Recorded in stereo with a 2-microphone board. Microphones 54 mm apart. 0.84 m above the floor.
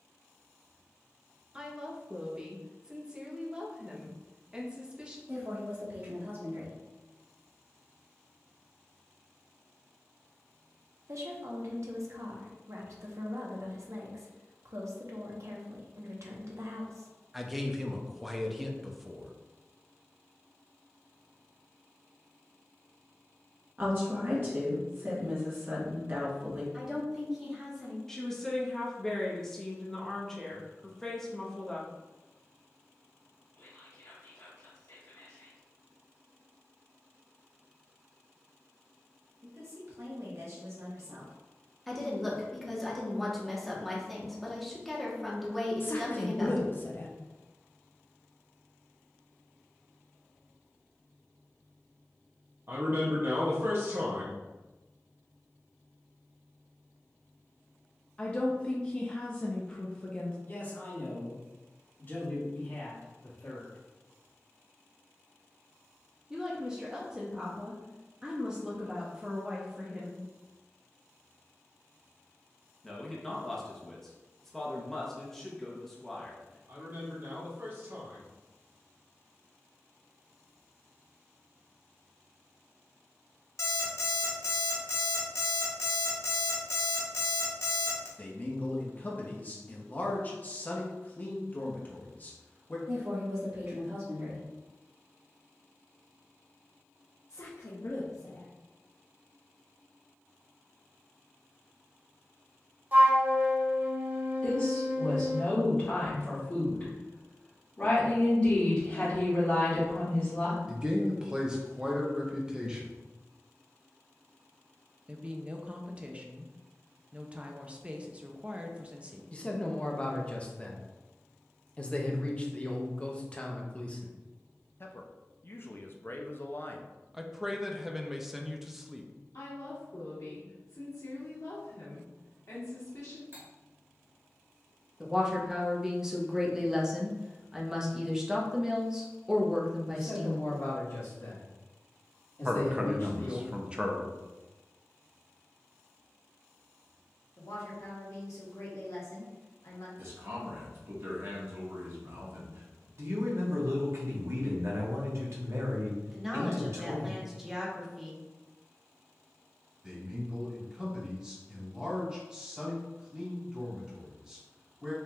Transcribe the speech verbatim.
I love Willoughby, sincerely love him, and suspicion. Therefore he was the patron of husbandry. Fisher followed him to his car, wrapped the fur rug about his legs, closed the door carefully, and returned to the house. I gave him a quiet hint before. I'll try to, said Missus Sutton doubtfully. I don't think he has any. She was sitting half buried, it seemed, in the armchair, her face muffled up. You could see plainly that she was not herself. I didn't look because I didn't want to mess up my things, but I should get her from the way it's nothing about it. said Anne. I remember now the first time. I don't think he has any proof against... Yes, I know. Gentlemen, we had the third. You like Mister Elton, Papa. I must look about for a wife for him. No, he had not lost his wits. His father must and should go to the squire. I remember now the first time. They mingle in companies in large, sunny, clean dormitories, where... Therefore he was the patron of husbandry. Sacre bleu, said This was no time for food. Rightly indeed had he relied upon his luck. He gained the place quite a reputation. There being no competition, no time or space is required for sensation. He said no more about her just then, as they had reached the old ghost town of Gleason. Pepper, usually as brave as a lion. I pray that heaven may send you to sleep. I love Willoughby, sincerely love him, and suspicion... The water power being so greatly lessened, I must either stop the mills or work them by steam. He said no more about her just then, as Part they had reached the old... from Charter. Water power being so greatly lessened, I must... His comrades put their hands over his mouth and... Do you remember little Kitty Whedon that I wanted you to marry? The knowledge of that land's geography. They mingle in companies in large, sunny, clean dormitories, where...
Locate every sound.
1.5 s a woman speaking: 20° right (ahead or behind), 0.9 m
5.3 s a woman speaking: 45° right (ahead or behind), 1.5 m
11.1 s a woman speaking: 65° right (ahead or behind), 1.0 m
17.3 s a man speaking: 5° right (ahead or behind), 0.6 m
23.8 s a woman speaking: 45° right (ahead or behind), 1.1 m
26.7 s a woman speaking: 10° right (ahead or behind), 1.8 m
28.1 s a woman speaking: 10° left (ahead or behind), 1.0 m
33.5 s whispering: 70° left (ahead or behind), 1.9 m
39.4 s a woman speaking: 60° right (ahead or behind), 1.4 m
41.9 s a woman speaking: centre (ahead or behind), 1.2 m
45.8 s a woman speaking: 40° left (ahead or behind), 0.7 m
52.7 s a man speaking: 45° right (ahead or behind), 0.7 m
58.2 s a woman speaking: 20° left (ahead or behind), 0.6 m
60.5 s a man speaking: 35° left (ahead or behind), 1.9 m
62.5 s a man speaking: 60° left (ahead or behind), 1.1 m
66.3 s a woman speaking: 15° right (ahead or behind), 0.7 m
72.8 s a man speaking: 5° left (ahead or behind), 0.8 m
76.7 s a man speaking: 55° right (ahead or behind), 2 m
83.6 s an alarm clock: 80° left, 1.3 m
88.2 s a man speaking: 35° left (ahead or behind), 1.0 m
92.9 s a woman speaking: 55° right (ahead or behind), 1.1 m
97.3 s a woman speaking: 65° left (ahead or behind), 0.7 m
102.9 s a flute: 35° right (ahead or behind), 0.7 m
104.4 s a woman speaking: 25° left (ahead or behind), 1.8 m
110.7 s a man speaking: 15° right (ahead or behind), 0.6 m
115.1 s a woman speaking: 25° right (ahead or behind), 0.6 m
119.3 s a man speaking: 20° left (ahead or behind), 0.7 m
124.8 s a man speaking: 45° left (ahead or behind), 0.6 m
127.1 s a man speaking: 5° right (ahead or behind), 0.5 m
129.3 s a woman speaking: 75° left (ahead or behind), 2.0 m
133.3 s cutlery clinking: 45° right (ahead or behind), 2 m
135.0 s a woman speaking: 10° right (ahead or behind), 0.8 m
139.9 s a man speaking: 60° left (ahead or behind), 1.7 m
142.4 s a man speaking: 20° right (ahead or behind), 0.6 m
147.4 s a woman speaking: 75° left (ahead or behind), 1.6 m
150.0 s a man speaking: 60° right (ahead or behind), 1.6 m
153.0 s a man speaking: 60° right (ahead or behind), 1.2 m
156.1 s a woman speaking: 10° right (ahead or behind), 1.2 m
159.8 s a man speaking: 15° right (ahead or behind), 1.9 m